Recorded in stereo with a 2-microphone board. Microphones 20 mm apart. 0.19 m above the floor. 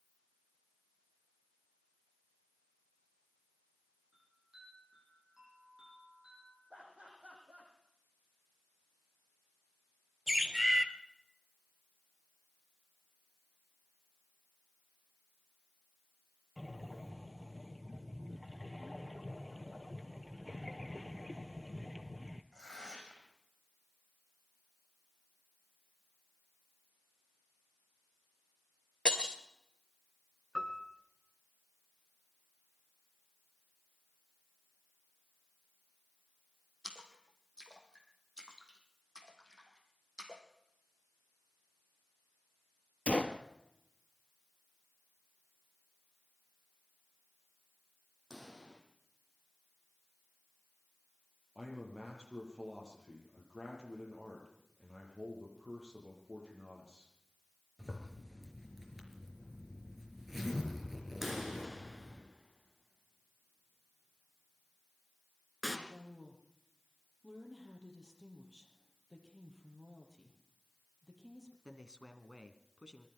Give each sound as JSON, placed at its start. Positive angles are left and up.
{"t": 4.1, "sound": "a chime", "side_deg": -35, "distance_m": 8.0}
{"t": 6.7, "sound": "laughter", "side_deg": -70, "distance_m": 8.5}
{"t": 10.3, "sound": "a bird", "side_deg": -20, "distance_m": 1.2}
{"t": 16.6, "sound": "breathing", "side_deg": 15, "distance_m": 1.1}
{"t": 22.5, "sound": "tearing paper", "side_deg": 30, "distance_m": 7.0}
{"t": 29.1, "sound": "breaking glass", "side_deg": 40, "distance_m": 1.8}
{"t": 30.6, "sound": "a piano", "side_deg": 0, "distance_m": 1.8}
{"t": 36.8, "sound": "a splash", "side_deg": -40, "distance_m": 3.0}
{"t": 43.1, "sound": "a gunshot", "side_deg": 75, "distance_m": 1.3}
{"t": 48.3, "sound": "a pop", "side_deg": -10, "distance_m": 3.5}
{"t": 51.5, "sound": "a man speaking", "side_deg": -25, "distance_m": 6.0}
{"t": 57.8, "sound": "a zipper", "side_deg": -15, "distance_m": 4.0}
{"t": 61.2, "sound": "a pop", "side_deg": -20, "distance_m": 2.5}
{"t": 65.9, "sound": "a woman speaking", "side_deg": 0, "distance_m": 4.0}
{"t": 71.7, "sound": "a man speaking", "side_deg": -40, "distance_m": 1.6}